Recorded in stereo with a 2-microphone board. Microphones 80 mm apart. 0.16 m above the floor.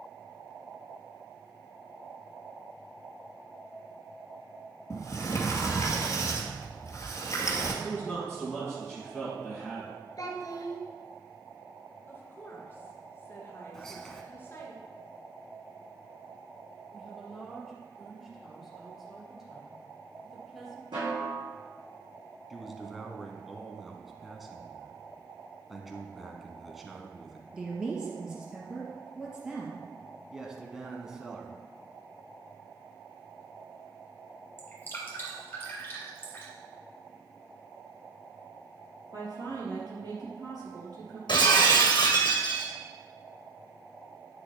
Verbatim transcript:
It was not so much that she felt the habit. Daddy. Of course, said Heidi, excited. We have a large furnished house outside the town with a pleasant view. She was devouring all that was passing there. I drew back into the shadow with it. Dear me, said Missus Pepper. What's that? Yes, they're down in the cellar. I find I can make it possible to come.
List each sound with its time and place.
4.9 s a sliding door: 40° left (ahead or behind), 1.8 m
7.8 s a man speaking: 5° right (ahead or behind), 3 m
10.2 s a child speaking: 50° left (ahead or behind), 1.8 m
12.1 s a woman speaking: 30° left (ahead or behind), 2.5 m
13.7 s whispering: 5° left (ahead or behind), 1.2 m
16.9 s a woman speaking: 5° right (ahead or behind), 3.5 m
20.9 s a snare drum: 65° right (ahead or behind), 4 m
22.5 s a man speaking: centre (ahead or behind), 1.1 m
27.5 s a woman speaking: 10° right (ahead or behind), 3 m
30.3 s a man speaking: 10° right (ahead or behind), 1.1 m
34.6 s dripping: 25° left (ahead or behind), 3 m
39.1 s a woman speaking: 60° right (ahead or behind), 3.5 m
41.3 s breaking glass: 75° left (ahead or behind), 2 m